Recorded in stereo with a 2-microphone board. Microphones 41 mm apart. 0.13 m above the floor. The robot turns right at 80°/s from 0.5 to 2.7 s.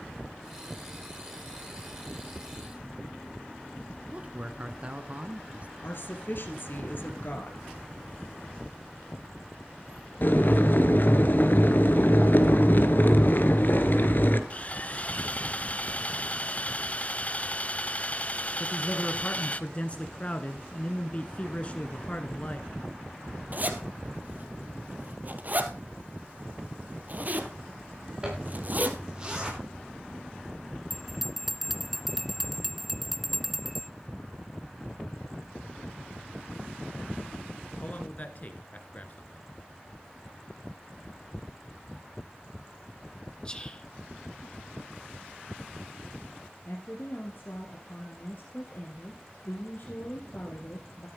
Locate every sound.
4.1 s a man speaking: 35° right (ahead or behind), 1.3 m
5.8 s a woman speaking: 55° left (ahead or behind), 2.5 m
10.2 s boiling: 50° left (ahead or behind), 1.5 m
14.5 s sawing: 35° left (ahead or behind), 0.6 m
18.6 s a man speaking: 30° left (ahead or behind), 1.2 m
23.5 s a zipper: 45° right (ahead or behind), 1.8 m
28.2 s a zipper: 20° right (ahead or behind), 8 m
30.9 s a bell: 5° right (ahead or behind), 0.7 m
37.8 s a man speaking: 40° left (ahead or behind), 1.7 m
43.5 s whispering: 20° left (ahead or behind), 2 m
46.6 s a woman speaking: 50° left (ahead or behind), 2.5 m